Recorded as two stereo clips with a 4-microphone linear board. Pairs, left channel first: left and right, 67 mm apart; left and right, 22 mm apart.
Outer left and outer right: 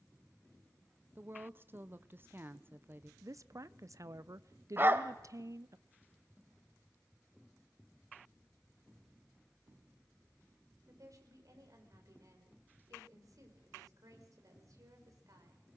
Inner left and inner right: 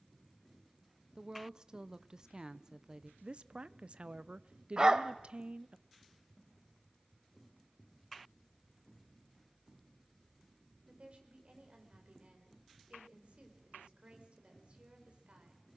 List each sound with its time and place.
1.1 s a woman speaking: 35° right (ahead or behind), 0.6 m
3.2 s a woman speaking: 55° right (ahead or behind), 0.6 m
4.8 s a dog barking: 35° right (ahead or behind), 1.2 m
10.9 s a woman speaking: 60° right (ahead or behind), 4.5 m